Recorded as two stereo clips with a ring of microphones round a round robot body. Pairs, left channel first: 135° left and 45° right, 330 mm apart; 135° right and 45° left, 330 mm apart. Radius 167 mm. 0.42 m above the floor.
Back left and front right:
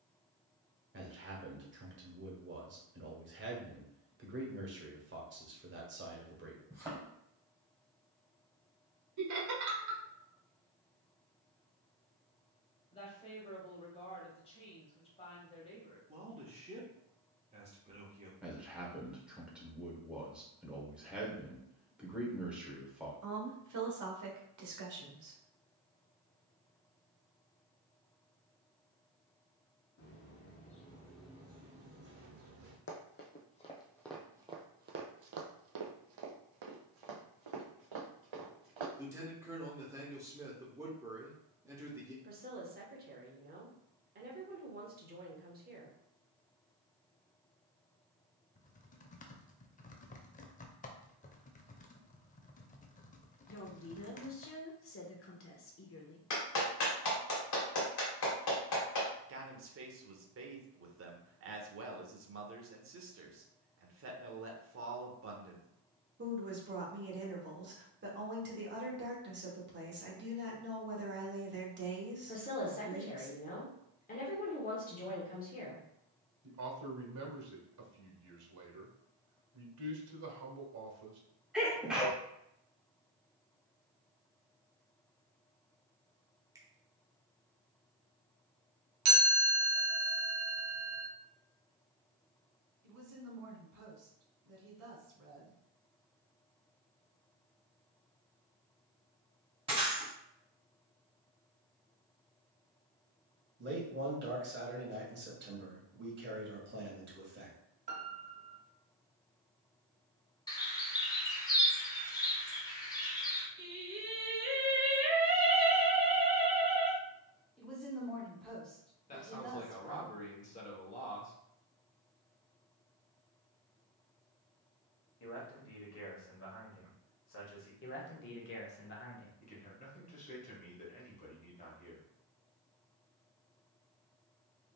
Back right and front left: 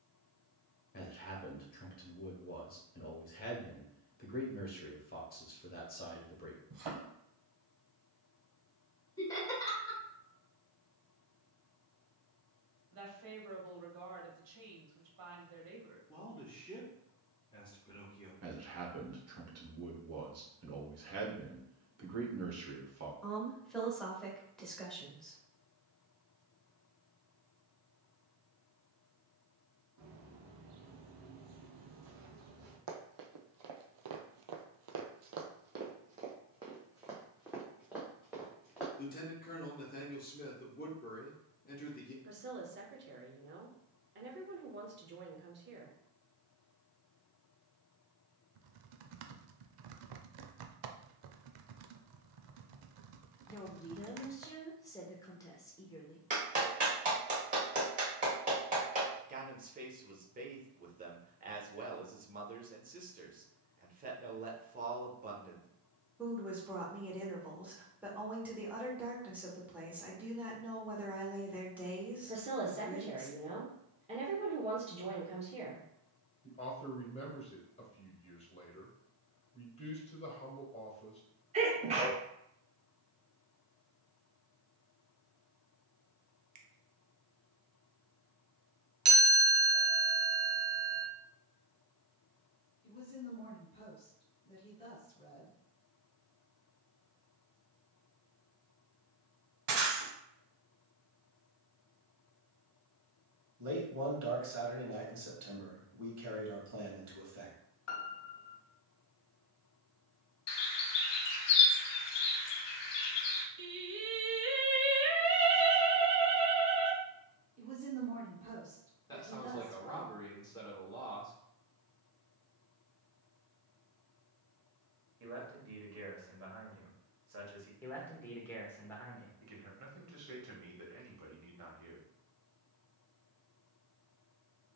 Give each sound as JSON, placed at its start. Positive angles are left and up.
{"t": 0.9, "sound": "a man speaking", "azimuth_deg": -85, "distance_m": 1.4}
{"t": 6.7, "sound": "a thud", "azimuth_deg": 35, "distance_m": 2.0}
{"t": 9.2, "sound": "laughter", "azimuth_deg": -60, "distance_m": 1.4}
{"t": 12.9, "sound": "a woman speaking", "azimuth_deg": 65, "distance_m": 1.8}
{"t": 16.1, "sound": "a man speaking", "azimuth_deg": -80, "distance_m": 1.0}
{"t": 18.4, "sound": "a man speaking", "azimuth_deg": 40, "distance_m": 1.3}
{"t": 23.2, "sound": "a woman speaking", "azimuth_deg": -45, "distance_m": 1.3}
{"t": 30.0, "sound": "footsteps", "azimuth_deg": 85, "distance_m": 1.3}
{"t": 32.9, "sound": "running footsteps", "azimuth_deg": 80, "distance_m": 1.1}
{"t": 39.0, "sound": "a man speaking", "azimuth_deg": -115, "distance_m": 1.1}
{"t": 42.2, "sound": "a woman speaking", "azimuth_deg": 5, "distance_m": 1.1}
{"t": 48.5, "sound": "typing on a keyboard", "azimuth_deg": 70, "distance_m": 0.5}
{"t": 53.5, "sound": "a woman speaking", "azimuth_deg": 150, "distance_m": 1.0}
{"t": 56.3, "sound": "a clap", "azimuth_deg": 110, "distance_m": 1.6}
{"t": 59.3, "sound": "a man speaking", "azimuth_deg": -10, "distance_m": 1.0}
{"t": 66.2, "sound": "a woman speaking", "azimuth_deg": -35, "distance_m": 1.4}
{"t": 72.3, "sound": "a woman speaking", "azimuth_deg": 95, "distance_m": 1.3}
{"t": 76.4, "sound": "a man speaking", "azimuth_deg": -65, "distance_m": 1.4}
{"t": 81.5, "sound": "a sneeze", "azimuth_deg": 40, "distance_m": 0.8}
{"t": 86.5, "sound": "a finger snap", "azimuth_deg": 35, "distance_m": 0.8}
{"t": 89.0, "sound": "a chime", "azimuth_deg": -5, "distance_m": 1.5}
{"t": 92.8, "sound": "a woman speaking", "azimuth_deg": -65, "distance_m": 1.8}
{"t": 99.7, "sound": "breaking glass", "azimuth_deg": 30, "distance_m": 1.9}
{"t": 103.6, "sound": "a man speaking", "azimuth_deg": 10, "distance_m": 2.5}
{"t": 107.9, "sound": "a piano", "azimuth_deg": -105, "distance_m": 0.9}
{"t": 110.5, "sound": "a bird", "azimuth_deg": -145, "distance_m": 0.9}
{"t": 113.6, "sound": "singing", "azimuth_deg": 15, "distance_m": 1.6}
{"t": 117.6, "sound": "a woman speaking", "azimuth_deg": 50, "distance_m": 1.2}
{"t": 119.1, "sound": "a man speaking", "azimuth_deg": 165, "distance_m": 1.3}
{"t": 125.2, "sound": "a man speaking", "azimuth_deg": 90, "distance_m": 1.7}
{"t": 127.8, "sound": "a man speaking", "azimuth_deg": 145, "distance_m": 1.0}
{"t": 129.4, "sound": "a man speaking", "azimuth_deg": 70, "distance_m": 1.8}